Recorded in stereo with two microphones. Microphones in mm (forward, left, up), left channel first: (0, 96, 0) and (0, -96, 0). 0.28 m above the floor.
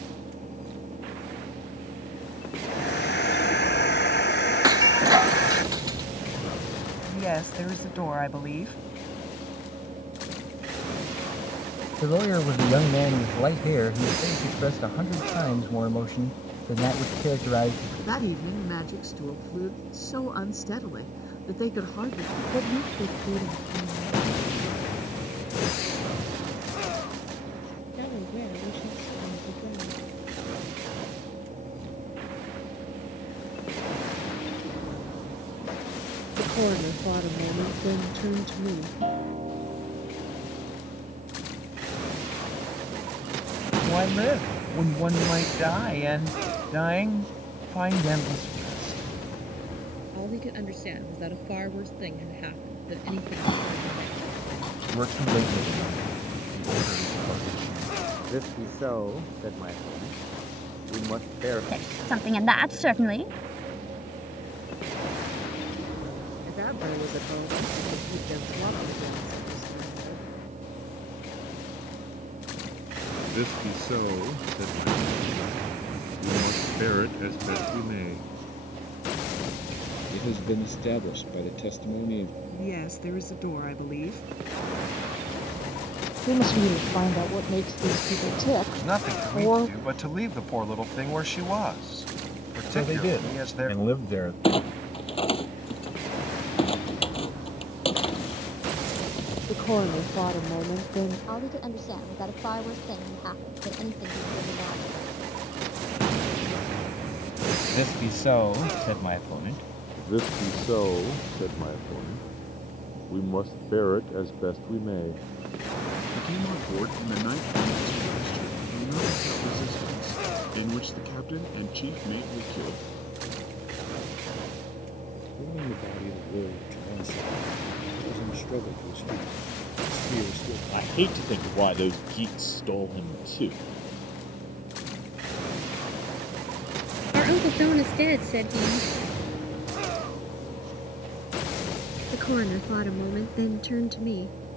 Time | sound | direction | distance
2.7 | a hair dryer | 65° left (ahead or behind) | ?
4.6 | breaking glass | 20° right (ahead or behind) | ?
7.0 | a woman speaking | 10° left (ahead or behind) | ?
12.0 | a man speaking | 20° left (ahead or behind) | ?
18.1 | a woman speaking | 20° left (ahead or behind) | ?
22.5 | a woman speaking | 10° left (ahead or behind) | ?
28.0 | a woman speaking | 75° left (ahead or behind) | ?
31.6 | an explosion | 15° right (ahead or behind) | ?
36.4 | a woman speaking | 70° right (ahead or behind) | ?
39.0 | a guitar | 40° right (ahead or behind) | ?
43.9 | a woman speaking | 5° right (ahead or behind) | ?
50.1 | a woman speaking | 50° right (ahead or behind) | ?
53.1 | a cupboard door | 25° left (ahead or behind) | ?
54.9 | a man speaking | 25° right (ahead or behind) | ?
58.2 | a man speaking | 10° right (ahead or behind) | ?
61.7 | a woman speaking | 5° right (ahead or behind) | ?
66.5 | a woman speaking | 85° right | ?
73.2 | a man speaking | 60° right (ahead or behind) | ?
80.1 | a man speaking | 75° left (ahead or behind) | ?
82.5 | a woman speaking | 60° left (ahead or behind) | ?
86.3 | a woman speaking | 25° left (ahead or behind) | ?
88.7 | a man speaking | centre (ahead or behind) | ?
92.7 | a man speaking | 15° left (ahead or behind) | ?
94.4 | a clunk | 30° left (ahead or behind) | ?
99.5 | a woman speaking | 30° left (ahead or behind) | ?
101.3 | a woman speaking | 20° left (ahead or behind) | ?
107.6 | a man speaking | 45° left (ahead or behind) | ?
110.0 | a man speaking | 25° left (ahead or behind) | ?
116.2 | a man speaking | 30° left (ahead or behind) | ?
125.4 | a man speaking | 45° left (ahead or behind) | ?
130.7 | a man speaking | 45° left (ahead or behind) | ?
137.1 | a woman speaking | 65° right (ahead or behind) | ?
142.1 | a woman speaking | 65° left (ahead or behind) | ?